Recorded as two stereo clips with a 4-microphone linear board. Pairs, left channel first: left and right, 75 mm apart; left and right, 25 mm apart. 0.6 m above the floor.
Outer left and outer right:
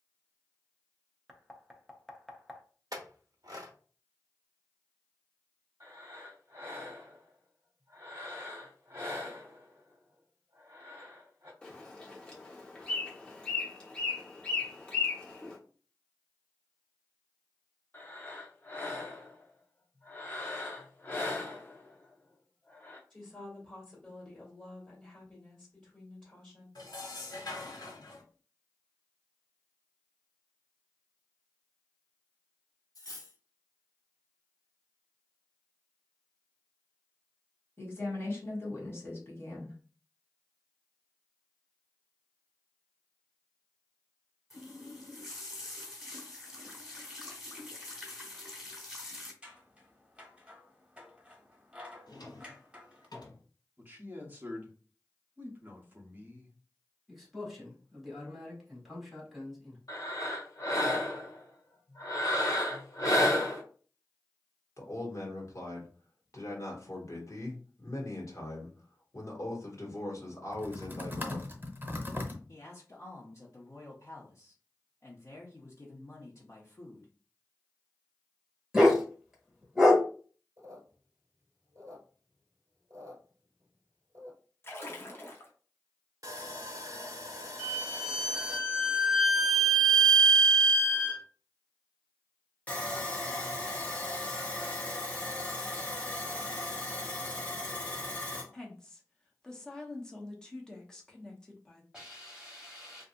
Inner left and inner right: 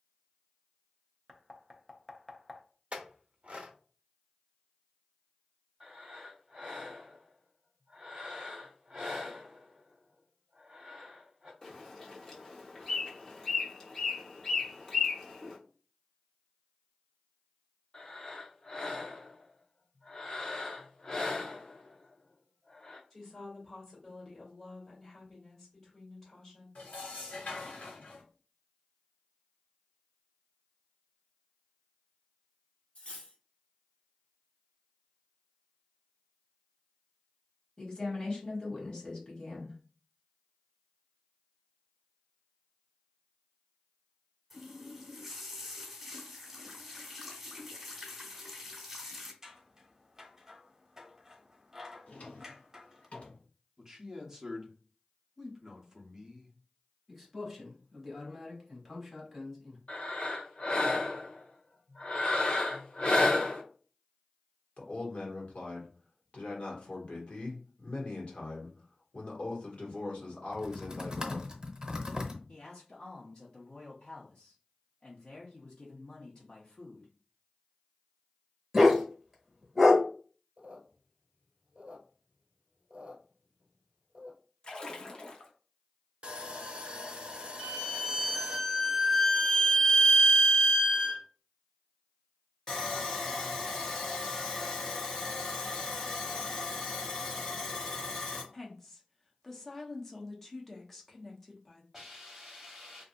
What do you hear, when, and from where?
1.3 s knocking: centre (ahead or behind), 0.6 m
2.9 s a clink: 55° right (ahead or behind), 0.8 m
5.8 s breathing: 40° right (ahead or behind), 1.5 m
11.6 s a bird: 15° left (ahead or behind), 1.1 m
17.9 s breathing: 30° left (ahead or behind), 0.8 m
23.1 s a woman speaking: 15° left (ahead or behind), 1.7 m
26.8 s dishes clattering: 75° left (ahead or behind), 1.7 m
33.0 s cutlery clinking: 60° left (ahead or behind), 0.9 m
37.8 s a woman speaking: 35° left (ahead or behind), 1.8 m
44.5 s a running tap: 5° right (ahead or behind), 1.1 m
49.4 s scissors: 15° right (ahead or behind), 0.8 m
52.1 s a drawer: 80° left, 1.6 m
53.8 s a man speaking: 25° right (ahead or behind), 1.0 m
57.1 s a man speaking: centre (ahead or behind), 1.6 m
59.9 s breathing: 55° left (ahead or behind), 0.9 m
64.8 s a man speaking: 50° left (ahead or behind), 1.4 m
70.5 s typing on a keyboard: 30° right (ahead or behind), 0.7 m
72.5 s a man speaking: 45° left (ahead or behind), 0.8 m
78.7 s a dog barking: 5° right (ahead or behind), 1.2 m
80.6 s a squeak: 45° right (ahead or behind), 1.2 m
84.6 s a splash: 35° left (ahead or behind), 0.7 m
86.2 s sawing: 50° right (ahead or behind), 0.7 m
87.6 s a violin: 5° right (ahead or behind), 1.0 m
92.7 s sawing: 20° left (ahead or behind), 1.1 m
98.5 s a woman speaking: 10° left (ahead or behind), 0.8 m
101.9 s a hiss: 10° right (ahead or behind), 1.6 m